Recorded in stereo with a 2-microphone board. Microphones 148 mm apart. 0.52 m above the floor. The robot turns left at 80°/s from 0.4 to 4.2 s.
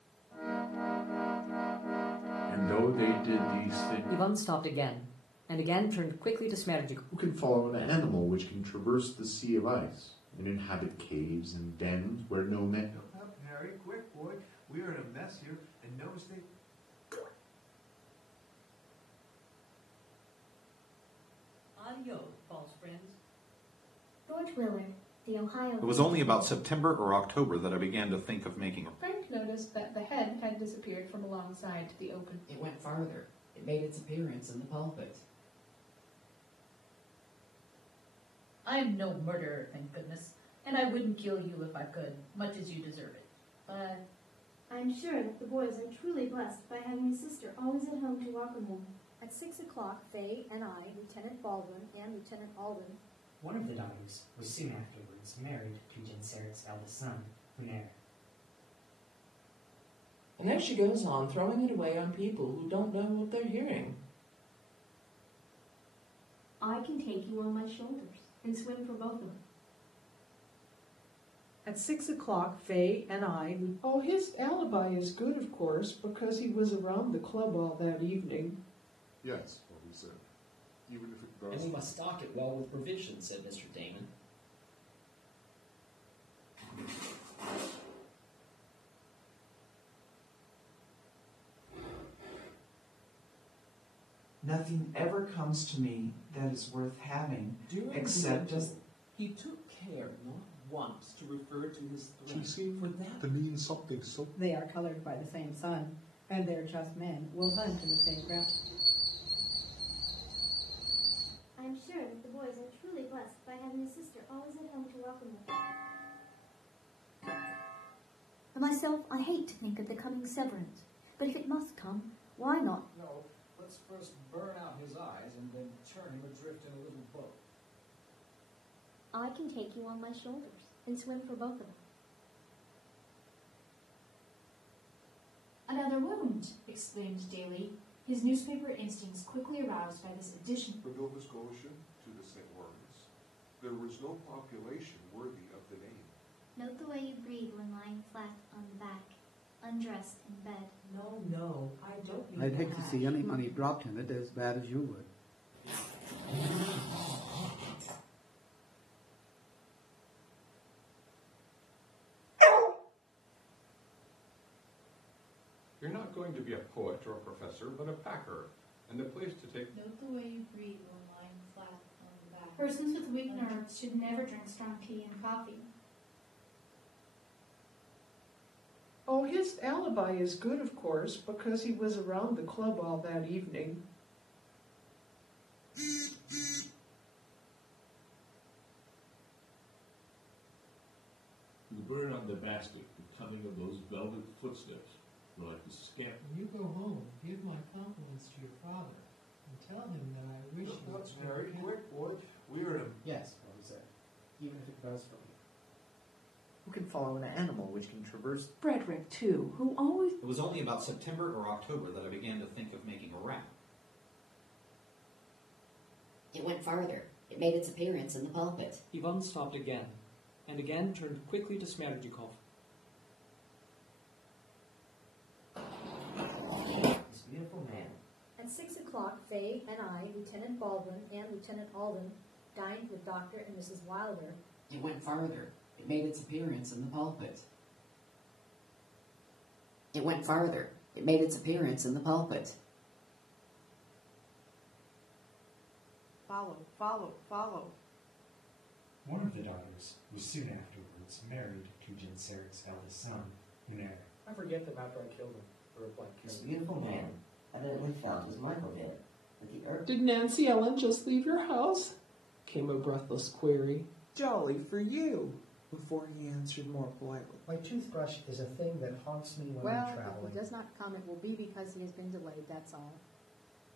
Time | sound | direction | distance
2.5 | a man speaking | 15° left (ahead or behind) | 1.0 m
4.1 | a man speaking | 20° left (ahead or behind) | 0.8 m
7.1 | a man speaking | 35° left (ahead or behind) | 1.4 m
12.9 | a man speaking | 10° right (ahead or behind) | 4 m
17.1 | dripping | 5° left (ahead or behind) | 1.8 m
21.8 | a man speaking | 10° right (ahead or behind) | 2.5 m
24.3 | a woman speaking | 25° right (ahead or behind) | 3 m
25.8 | a man speaking | 15° right (ahead or behind) | 0.7 m
29.0 | a woman speaking | 30° left (ahead or behind) | 1.8 m
32.5 | a woman speaking | 15° left (ahead or behind) | 2 m
38.7 | a woman speaking | 15° right (ahead or behind) | 2.5 m
44.7 | a woman speaking | 10° right (ahead or behind) | 1.7 m
49.2 | a woman speaking | 25° right (ahead or behind) | 1.0 m
53.4 | a man speaking | 30° right (ahead or behind) | 3.5 m
60.4 | a woman speaking | 55° right (ahead or behind) | 1.4 m
66.6 | a woman speaking | 10° left (ahead or behind) | 3.5 m
71.7 | a woman speaking | 5° right (ahead or behind) | 1.0 m
73.8 | a woman speaking | 40° left (ahead or behind) | 1.0 m
79.2 | a man speaking | 20° left (ahead or behind) | 1.1 m
81.5 | a man speaking | 70° right (ahead or behind) | 1.8 m
86.6 | a splash | 15° right (ahead or behind) | 4 m
91.6 | breathing | 45° right (ahead or behind) | 2.5 m
94.4 | a woman speaking | 10° right (ahead or behind) | 3.5 m
97.7 | a woman speaking | 30° right (ahead or behind) | 2 m
102.3 | a man speaking | 25° right (ahead or behind) | 1.0 m
104.4 | a woman speaking | 15° left (ahead or behind) | 1.2 m
107.4 | a squeak | 35° right (ahead or behind) | 3 m
111.6 | a woman speaking | 20° left (ahead or behind) | 1.6 m
115.5 | a clunk | 5° right (ahead or behind) | 3 m
118.5 | a woman speaking | 20° left (ahead or behind) | 0.9 m
122.9 | a man speaking | 25° right (ahead or behind) | 4 m
129.1 | a woman speaking | 30° right (ahead or behind) | 0.9 m
135.7 | a woman speaking | 25° right (ahead or behind) | 4 m
140.8 | a man speaking | 5° left (ahead or behind) | 3 m
146.6 | a woman speaking | 5° right (ahead or behind) | 1.5 m
150.8 | a woman speaking | 20° right (ahead or behind) | 4 m
152.4 | a man speaking | 15° left (ahead or behind) | 0.6 m
155.5 | a zipper | 45° right (ahead or behind) | 2 m
162.4 | a dog barking | 50° right (ahead or behind) | 0.5 m
165.8 | a man speaking | 5° right (ahead or behind) | 1.5 m
169.7 | a woman speaking | 55° right (ahead or behind) | 2.5 m
172.6 | a woman speaking | 55° right (ahead or behind) | 2.5 m
179.1 | a woman speaking | centre (ahead or behind) | 1.8 m
185.8 | a phone buzzing | 20° left (ahead or behind) | 0.9 m
191.7 | a man speaking | 35° left (ahead or behind) | 3 m
196.2 | a woman speaking | 65° right (ahead or behind) | 3 m
200.6 | a man speaking | 40° left (ahead or behind) | 1.6 m
203.0 | a man speaking | 50° right (ahead or behind) | 2 m
206.7 | a man speaking | 15° left (ahead or behind) | 1.0 m
208.6 | a woman speaking | 5° left (ahead or behind) | 1.0 m
210.2 | a man speaking | 50° right (ahead or behind) | 1.8 m
216.3 | a woman speaking | 55° right (ahead or behind) | 1.3 m
218.9 | a man speaking | 40° left (ahead or behind) | 0.8 m
225.6 | running footsteps | centre (ahead or behind) | 1.2 m
227.1 | a man speaking | 10° left (ahead or behind) | 3.5 m
228.4 | a woman speaking | 25° right (ahead or behind) | 1.5 m
234.7 | a woman speaking | 25° right (ahead or behind) | 4 m
239.9 | a woman speaking | 25° right (ahead or behind) | 0.9 m
246.3 | a woman speaking | 10° left (ahead or behind) | 0.8 m
249.1 | a man speaking | 65° right (ahead or behind) | 3 m
254.3 | a man speaking | 5° left (ahead or behind) | 2.5 m
256.2 | a man speaking | 45° right (ahead or behind) | 3 m
259.9 | a woman speaking | 35° right (ahead or behind) | 1.0 m
264.2 | a woman speaking | 25° left (ahead or behind) | 0.9 m
267.5 | a man speaking | 20° left (ahead or behind) | 1.9 m
269.6 | a woman speaking | 25° right (ahead or behind) | 0.7 m